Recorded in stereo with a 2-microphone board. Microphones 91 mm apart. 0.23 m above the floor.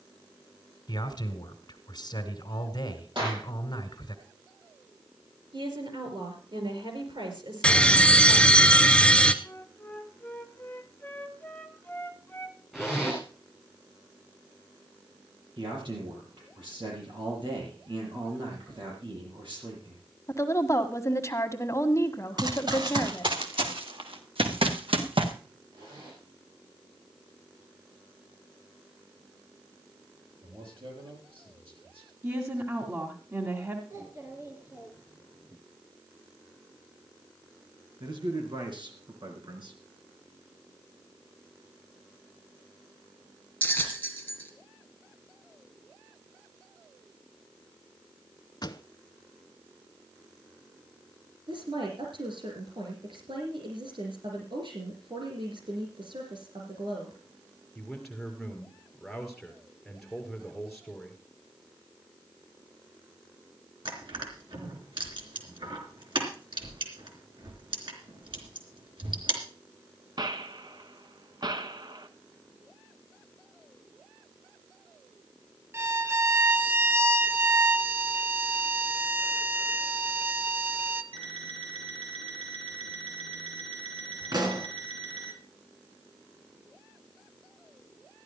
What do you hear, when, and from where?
0.9 s a man speaking: 50° left (ahead or behind), 1.8 m
3.1 s a clap: 65° right (ahead or behind), 8.5 m
5.5 s a woman speaking: 70° right (ahead or behind), 4 m
7.6 s a bell: 15° left (ahead or behind), 0.8 m
9.4 s a flute: 20° left (ahead or behind), 1.0 m
12.7 s a zipper: 5° right (ahead or behind), 7 m
15.6 s a man speaking: 60° right (ahead or behind), 7 m
20.3 s a woman speaking: 35° left (ahead or behind), 1.2 m
22.4 s running footsteps: 55° right (ahead or behind), 2.5 m; by 25.3 s 80° right, 2 m
25.7 s a zipper: 70° right (ahead or behind), 9.5 m
30.4 s a man speaking: 75° right (ahead or behind), 6 m
32.2 s a woman speaking: 30° right (ahead or behind), 1.7 m
33.9 s a child speaking: 30° right (ahead or behind), 2 m
38.0 s a man speaking: 55° right (ahead or behind), 4 m
43.6 s a bell: 20° left (ahead or behind), 3 m
48.6 s a pop: 50° left (ahead or behind), 0.6 m
51.5 s a woman speaking: 65° right (ahead or behind), 6.5 m
57.8 s a man speaking: centre (ahead or behind), 3.5 m
63.9 s crushing: 65° right (ahead or behind), 3.5 m
70.2 s a gunshot: 55° right (ahead or behind), 0.9 m
75.7 s a violin: 25° right (ahead or behind), 0.7 m
81.1 s an alarm clock: 85° right, 4 m
84.3 s a pop: 50° right (ahead or behind), 3 m